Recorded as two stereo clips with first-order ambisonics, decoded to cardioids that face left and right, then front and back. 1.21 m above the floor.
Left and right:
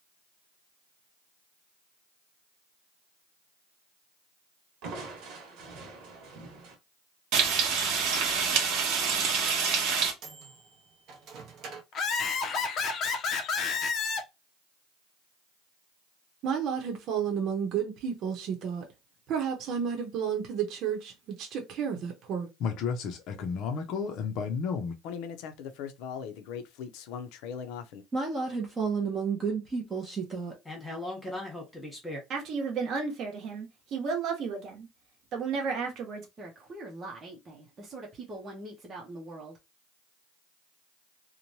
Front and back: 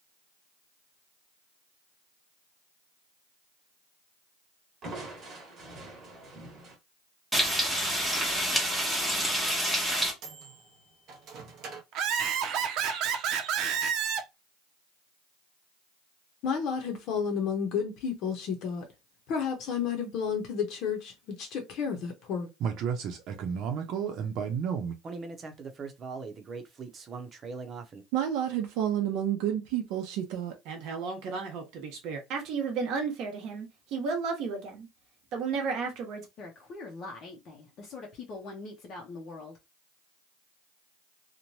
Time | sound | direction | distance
4.8 | crushing | 120° right | 1.1 m
7.3 | frying | 95° right | 0.8 m
10.2 | a microwave | 135° right | 0.7 m
11.9 | laughter | 140° left | 0.5 m
16.4 | a woman speaking | 40° right | 0.7 m
22.6 | a man speaking | 135° left | 0.5 m
25.0 | a man speaking | 115° left | 0.6 m
28.1 | a woman speaking | 160° right | 0.6 m
30.6 | a man speaking | 170° left | 1.2 m
32.3 | a woman speaking | 140° right | 1.0 m
36.4 | a woman speaking | 30° right | 0.7 m